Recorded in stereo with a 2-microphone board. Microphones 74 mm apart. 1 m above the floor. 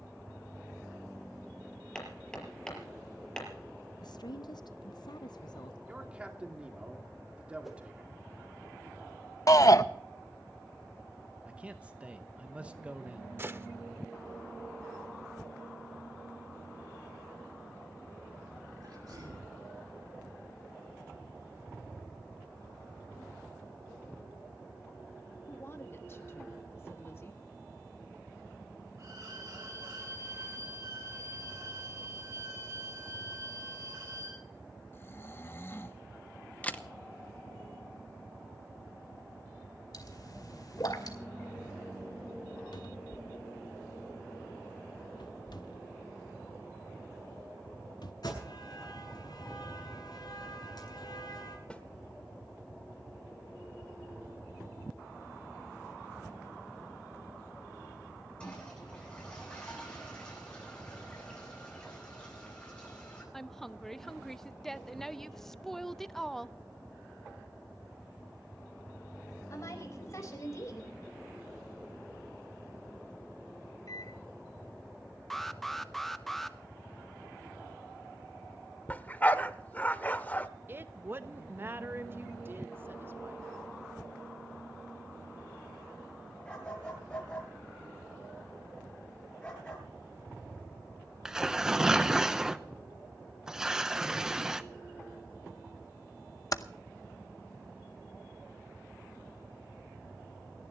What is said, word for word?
The strangest and saddest result. You're Captain Nemo, Devil Taker. Oh! I can't stay. I must go now. Who wanted it to do? Said Lizzie. I'm hungry, hungry to death, and now you've spoiled it all. A mighty concession indeed. It wouldn't matter if you did, said his wife.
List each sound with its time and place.
1.9 s hammering: 10° left (ahead or behind), 5 m
4.0 s a woman speaking: 70° left (ahead or behind), 0.5 m
5.9 s a man speaking: 15° right (ahead or behind), 2.5 m
7.6 s a whoosh: centre (ahead or behind), 3 m
9.5 s a shout: 50° left (ahead or behind), 1.0 m
11.5 s a man speaking: 15° right (ahead or behind), 0.9 m
13.4 s a gunshot: 30° right (ahead or behind), 0.7 m
18.8 s a sneeze: 65° right (ahead or behind), 1.8 m
25.5 s a woman speaking: 35° left (ahead or behind), 2 m
29.0 s a violin: 50° right (ahead or behind), 9 m
34.9 s snoring: 30° left (ahead or behind), 1.0 m
36.6 s a camera shutter: 20° left (ahead or behind), 0.8 m
39.9 s a pop: 60° left (ahead or behind), 2.5 m
42.7 s a cupboard door: 70° left (ahead or behind), 0.8 m
48.2 s an alarm: 65° left (ahead or behind), 8 m
51.7 s a snare drum: 15° left (ahead or behind), 1.4 m
58.4 s a toilet flushing: 15° left (ahead or behind), 8.5 m
63.3 s a woman speaking: 5° left (ahead or behind), 0.5 m
69.5 s a woman speaking: 45° left (ahead or behind), 4.5 m
73.9 s a microwave: 55° left (ahead or behind), 1.0 m
75.3 s an alarm: 5° left (ahead or behind), 0.9 m
78.9 s a dog barking: 25° left (ahead or behind), 0.8 m
80.7 s a woman speaking: 30° right (ahead or behind), 0.9 m
86.5 s a dog barking: 15° left (ahead or behind), 9 m
91.2 s tearing paper: 10° right (ahead or behind), 0.8 m
96.5 s typing on a keyboard: 50° left (ahead or behind), 0.7 m